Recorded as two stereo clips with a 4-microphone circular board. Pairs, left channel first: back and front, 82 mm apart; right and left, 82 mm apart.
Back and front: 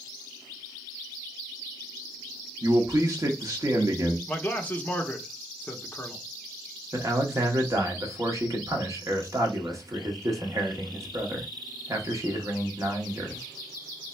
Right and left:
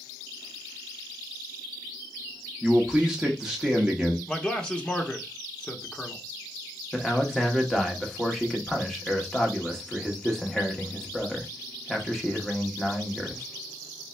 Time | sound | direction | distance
2.6 | a man speaking | 10° left | 0.8 m
4.3 | a man speaking | 145° right | 0.7 m
6.9 | a man speaking | 10° right | 1.1 m